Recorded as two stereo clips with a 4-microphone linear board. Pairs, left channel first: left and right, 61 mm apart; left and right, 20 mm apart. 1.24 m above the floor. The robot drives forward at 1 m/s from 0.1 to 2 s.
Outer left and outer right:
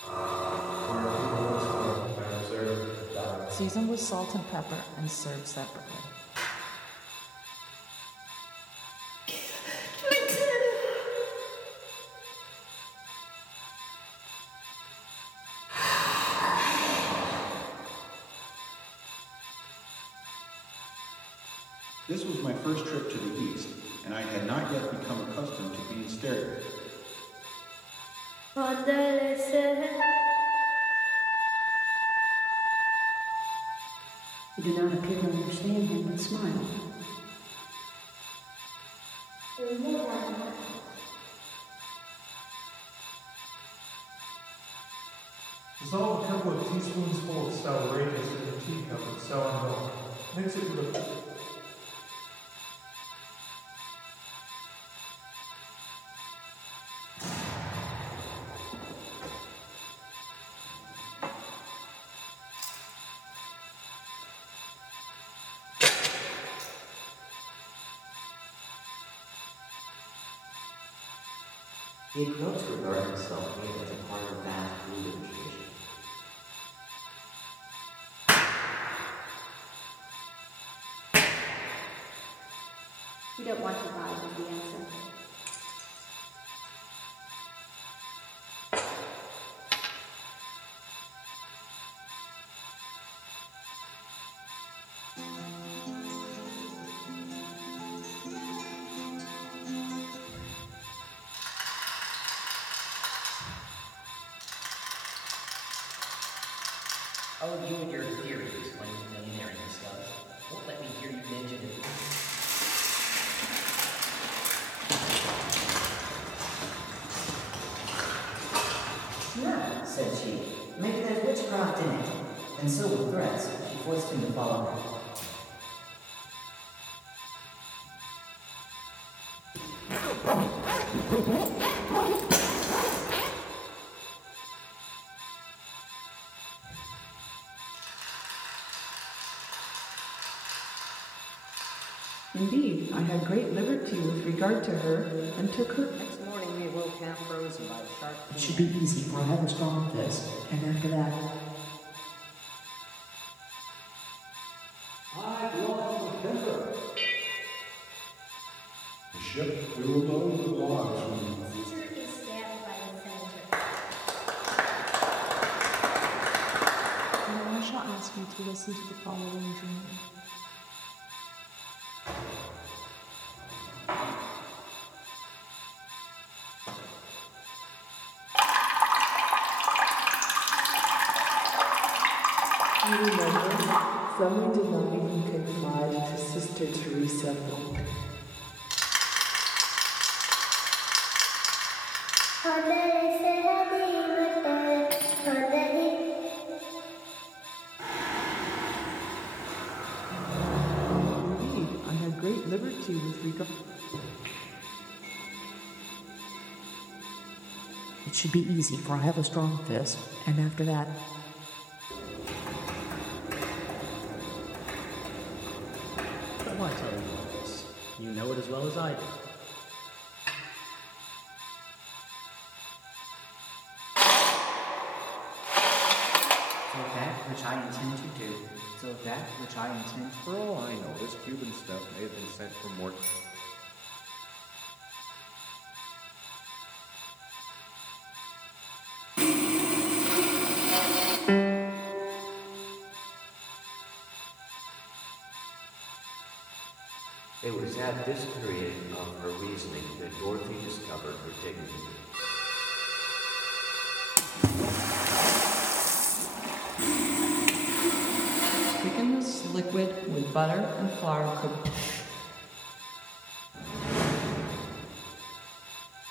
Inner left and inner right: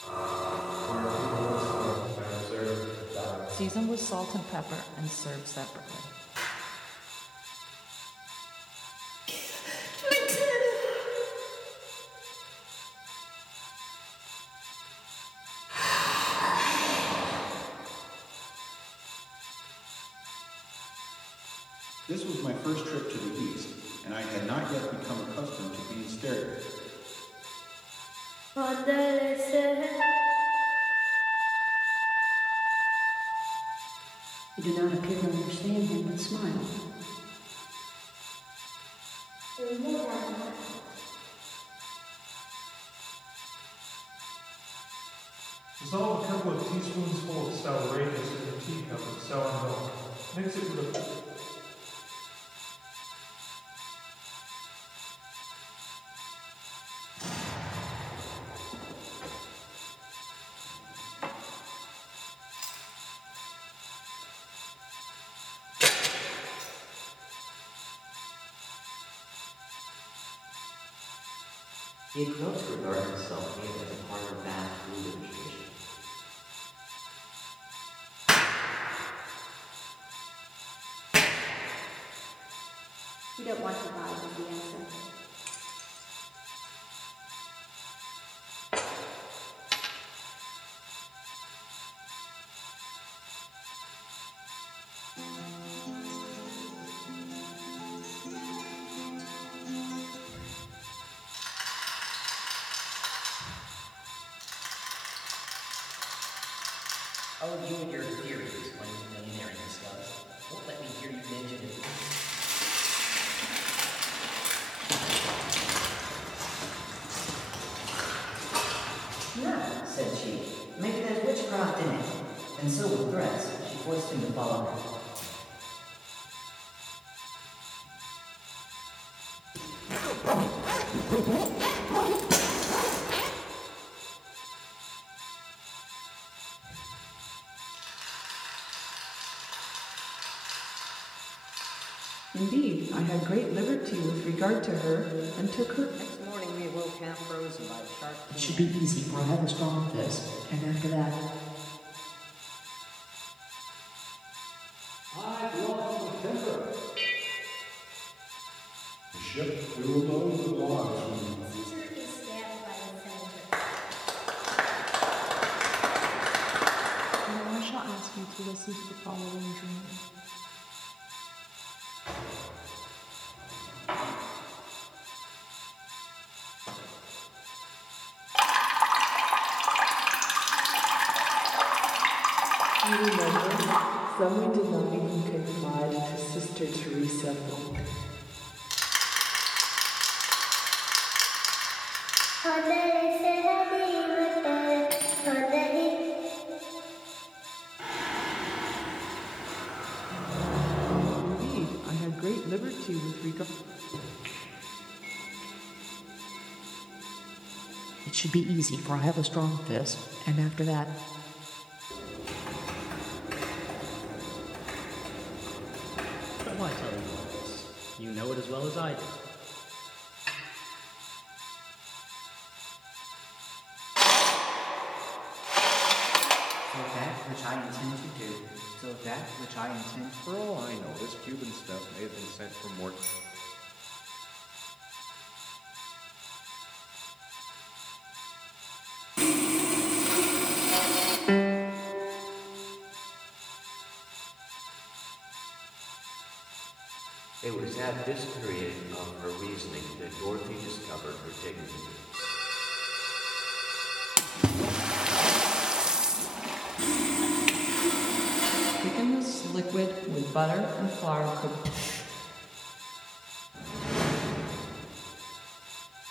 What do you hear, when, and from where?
0.9 s a man speaking: 10° right (ahead or behind), 4.5 m
3.5 s a woman speaking: 70° left (ahead or behind), 0.7 m
6.3 s an explosion: 10° left (ahead or behind), 1.7 m
9.3 s a sneeze: 25° left (ahead or behind), 2 m
15.7 s a hiss: 30° left (ahead or behind), 3.5 m
22.1 s a man speaking: 15° right (ahead or behind), 2 m
28.6 s singing: centre (ahead or behind), 1.4 m
30.0 s a trumpet: 55° left (ahead or behind), 0.9 m
34.6 s a woman speaking: 45° right (ahead or behind), 2.5 m
39.6 s a woman speaking: 80° right, 4.5 m
45.8 s a man speaking: 70° right (ahead or behind), 5 m
50.9 s a cowbell: 25° left (ahead or behind), 0.6 m
57.2 s an explosion: 40° left (ahead or behind), 2.5 m
59.2 s a drawer: 60° right (ahead or behind), 0.9 m
62.6 s chewing: 75° right (ahead or behind), 1.6 m
65.8 s scissors: 15° left (ahead or behind), 1.4 m
72.1 s a man speaking: 70° right (ahead or behind), 3.5 m
78.3 s an explosion: 35° right (ahead or behind), 1.0 m
83.4 s a woman speaking: 10° left (ahead or behind), 1.4 m
85.5 s keys jangling: 35° left (ahead or behind), 1.5 m
89.7 s a dropped coin: 25° left (ahead or behind), 0.7 m
95.2 s a guitar: 10° left (ahead or behind), 1.6 m
100.3 s ticking: 30° left (ahead or behind), 5 m
103.4 s ticking: 5° left (ahead or behind), 3 m
107.4 s a man speaking: 20° right (ahead or behind), 3.5 m
111.8 s dishes clattering: 60° right (ahead or behind), 1.6 m
114.9 s footsteps: 10° right (ahead or behind), 1.4 m; by 119.2 s 20° right (ahead or behind), 5.5 m
119.3 s a man speaking: 70° right (ahead or behind), 5.5 m
125.2 s tearing paper: centre (ahead or behind), 2.5 m
129.6 s a zipper: 25° left (ahead or behind), 0.7 m
132.3 s breaking glass: 25° right (ahead or behind), 1.8 m
136.6 s ticking: 45° right (ahead or behind), 4.5 m
142.3 s a woman speaking: 30° left (ahead or behind), 1.5 m
146.0 s a man speaking: 50° left (ahead or behind), 1.0 m
148.3 s a woman speaking: 45° left (ahead or behind), 2.5 m
155.1 s a man speaking: 60° right (ahead or behind), 3 m
157.0 s a bell: 20° left (ahead or behind), 0.7 m
159.1 s a man speaking: 5° left (ahead or behind), 5 m
161.4 s a woman speaking: 10° right (ahead or behind), 6 m
163.5 s a clap: 50° right (ahead or behind), 2 m
167.3 s a woman speaking: 85° right, 0.9 m
172.1 s a drawer: 65° right (ahead or behind), 3.5 m
176.7 s a microwave: 35° left (ahead or behind), 2 m
178.3 s dripping: 35° right (ahead or behind), 1.3 m
182.8 s a woman speaking: 75° left (ahead or behind), 2.5 m
187.7 s ticking: 15° right (ahead or behind), 2 m
192.4 s singing: 75° left (ahead or behind), 2.5 m
194.9 s cutlery clinking: 20° left (ahead or behind), 0.7 m
197.8 s singing: 80° right, 4 m
201.2 s a woman speaking: 60° left (ahead or behind), 0.8 m
203.5 s a microwave: 85° right, 2.5 m
208.1 s a woman speaking: 45° left (ahead or behind), 0.5 m
211.9 s typing on a keyboard: 55° left (ahead or behind), 4 m
216.4 s a man speaking: 70° left (ahead or behind), 0.6 m
220.3 s a snare drum: 50° left (ahead or behind), 1.7 m
224.0 s a rattle: 30° left (ahead or behind), 0.9 m
226.7 s a man speaking: 5° right (ahead or behind), 2.5 m
228.8 s a man speaking: 85° left, 1.2 m
230.3 s a man speaking: 50° right (ahead or behind), 0.8 m
233.0 s a bicycle bell: 20° left (ahead or behind), 2.5 m
239.2 s sawing: 20° right (ahead or behind), 0.8 m
241.3 s a piano: 25° left (ahead or behind), 0.6 m
247.4 s a man speaking: 65° left (ahead or behind), 1.9 m
252.1 s a ringtone: 30° right (ahead or behind), 5.5 m
254.2 s a splash: 45° right (ahead or behind), 0.6 m
256.8 s sawing: 35° left (ahead or behind), 2.5 m
258.8 s a woman speaking: 5° right (ahead or behind), 1.1 m
261.6 s breathing: 25° left (ahead or behind), 1.2 m
263.5 s a whoosh: 35° left (ahead or behind), 1.0 m